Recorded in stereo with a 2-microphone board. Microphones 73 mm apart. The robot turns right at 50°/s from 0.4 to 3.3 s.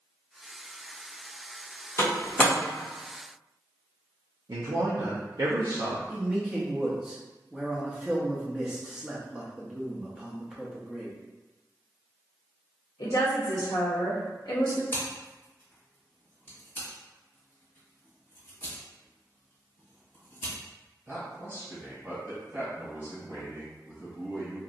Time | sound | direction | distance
2.0 | a door slam | 40° left (ahead or behind) | 0.9 m
4.5 | a man speaking | 65° right (ahead or behind) | 0.6 m
6.1 | a man speaking | 10° right (ahead or behind) | 0.5 m
13.0 | a woman speaking | 65° left (ahead or behind) | 0.6 m
14.9 | scissors | 25° left (ahead or behind) | 1.6 m
21.1 | a man speaking | 30° right (ahead or behind) | 2.0 m